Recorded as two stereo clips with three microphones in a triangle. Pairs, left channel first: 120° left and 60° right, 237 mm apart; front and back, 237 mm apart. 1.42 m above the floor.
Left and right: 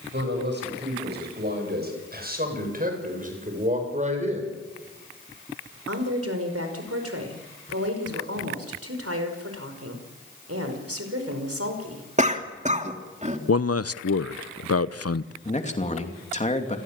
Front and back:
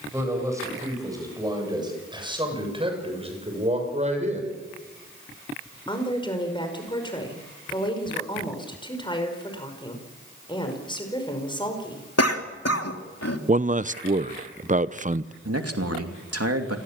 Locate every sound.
0.1 s a man speaking: 100° right, 9.5 m; by 4.5 s 120° right, 7 m
5.9 s a woman speaking: 70° right, 5 m
12.2 s a cough: straight ahead, 3 m
13.5 s a man speaking: 120° left, 0.8 m
15.4 s a man speaking: straight behind, 2.5 m